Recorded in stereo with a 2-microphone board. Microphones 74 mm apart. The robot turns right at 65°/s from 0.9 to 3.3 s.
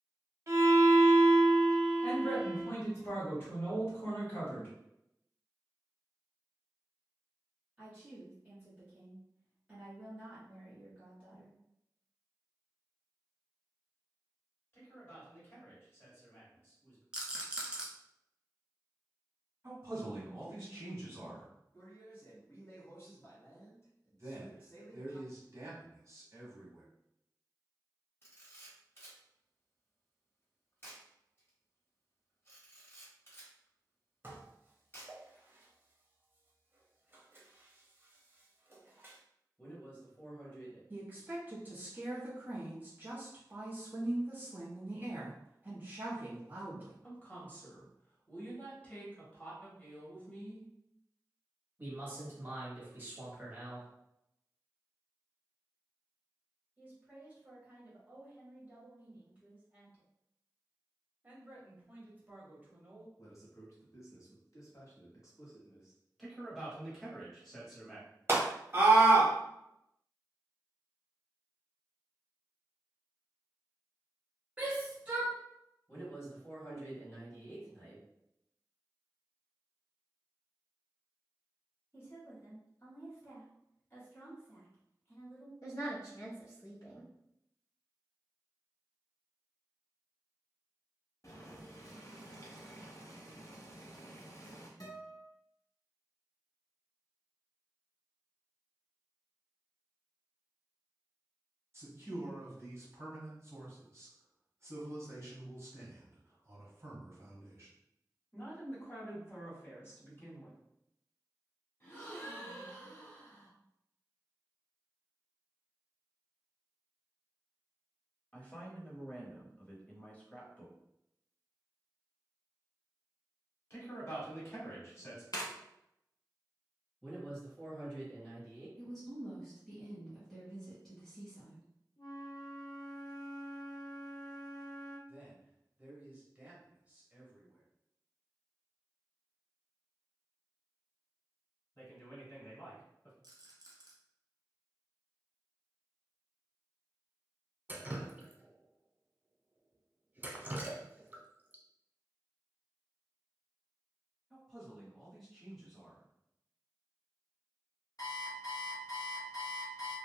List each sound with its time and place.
0.5 s a violin: 115° right, 0.7 m; by 2.7 s 5° left, 0.7 m
2.0 s a man speaking: 35° left, 1.4 m; by 4.7 s 120° left, 1.4 m
7.8 s a woman speaking: 20° right (ahead or behind), 1.3 m
14.7 s a man speaking: 35° left (ahead or behind), 1.8 m
17.1 s a rattle: 15° right (ahead or behind), 0.6 m
19.6 s a man speaking: 40° right (ahead or behind), 1.9 m
21.7 s a man speaking: 35° left (ahead or behind), 1.8 m
24.2 s a man speaking: 45° right (ahead or behind), 1.3 m
28.2 s a camera shutter: 35° left (ahead or behind), 1.5 m
34.2 s dishes clattering: 30° right (ahead or behind), 0.7 m
39.6 s a man speaking: 25° left (ahead or behind), 0.9 m
40.9 s a woman speaking: 25° right (ahead or behind), 1.3 m
47.0 s a woman speaking: 20° left (ahead or behind), 1.1 m
51.8 s a man speaking: 25° right (ahead or behind), 1.3 m
56.8 s a woman speaking: 20° right (ahead or behind), 1.4 m
61.2 s a man speaking: 25° right (ahead or behind), 0.9 m
63.2 s a man speaking: 50° left (ahead or behind), 1.3 m
66.2 s a man speaking: centre (ahead or behind), 1.1 m
68.3 s a scream: 35° right (ahead or behind), 1.5 m
74.6 s a shout: 20° right (ahead or behind), 0.9 m
75.9 s a man speaking: 40° left (ahead or behind), 2.0 m
81.9 s a woman speaking: 35° left (ahead or behind), 1.6 m
85.6 s a woman speaking: 45° left (ahead or behind), 1.2 m
91.2 s boiling: 50° left (ahead or behind), 0.8 m
94.8 s a guitar: 60° left (ahead or behind), 1.2 m
101.7 s a man speaking: 40° right (ahead or behind), 1.7 m
108.3 s a woman speaking: 30° left (ahead or behind), 1.6 m
111.8 s a gasp: 30° left (ahead or behind), 1.4 m
118.3 s a woman speaking: 20° left (ahead or behind), 1.0 m
123.7 s a man speaking: 35° left (ahead or behind), 1.4 m
125.3 s tearing paper: 65° left (ahead or behind), 0.7 m
127.0 s a man speaking: 15° left (ahead or behind), 1.8 m
128.8 s a woman speaking: 5° left (ahead or behind), 1.8 m
132.0 s a flute: 85° left, 1.1 m
135.1 s a man speaking: 20° right (ahead or behind), 0.9 m
141.8 s a man speaking: 50° left (ahead or behind), 1.6 m
143.2 s a rattle: 65° right (ahead or behind), 0.8 m
147.7 s dripping: 25° right (ahead or behind), 0.5 m
154.3 s a man speaking: centre (ahead or behind), 0.9 m
158.0 s an alarm clock: 60° left (ahead or behind), 1.5 m